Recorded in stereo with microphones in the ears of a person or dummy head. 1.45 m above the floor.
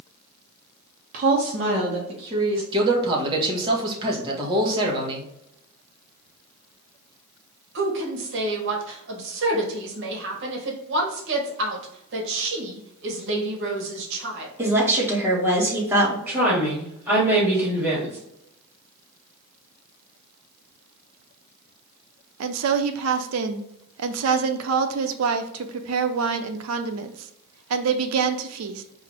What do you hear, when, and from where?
1.1 s a woman speaking: 50° right (ahead or behind), 0.8 m; by 2.6 s 30° right (ahead or behind), 1.7 m
2.7 s a man speaking: 30° right (ahead or behind), 1.3 m
7.8 s a woman speaking: 70° right (ahead or behind), 1.3 m
14.6 s a woman speaking: 15° right (ahead or behind), 1.6 m
16.3 s a woman speaking: 15° right (ahead or behind), 2 m
22.4 s a woman speaking: 80° right, 0.6 m